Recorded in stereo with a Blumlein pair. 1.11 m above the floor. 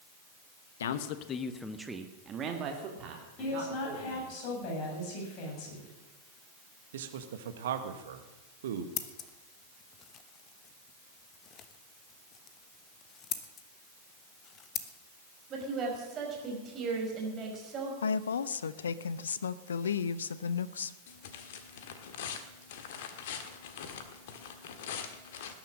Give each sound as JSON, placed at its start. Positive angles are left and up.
{"t": 0.8, "sound": "a man speaking", "azimuth_deg": 65, "distance_m": 1.3}
{"t": 3.4, "sound": "a woman speaking", "azimuth_deg": 35, "distance_m": 8.0}
{"t": 6.9, "sound": "a man speaking", "azimuth_deg": -60, "distance_m": 1.5}
{"t": 9.0, "sound": "scissors", "azimuth_deg": 30, "distance_m": 1.2}
{"t": 15.5, "sound": "a woman speaking", "azimuth_deg": -30, "distance_m": 5.5}
{"t": 18.0, "sound": "a woman speaking", "azimuth_deg": 70, "distance_m": 0.7}
{"t": 21.1, "sound": "tearing paper", "azimuth_deg": 55, "distance_m": 1.5}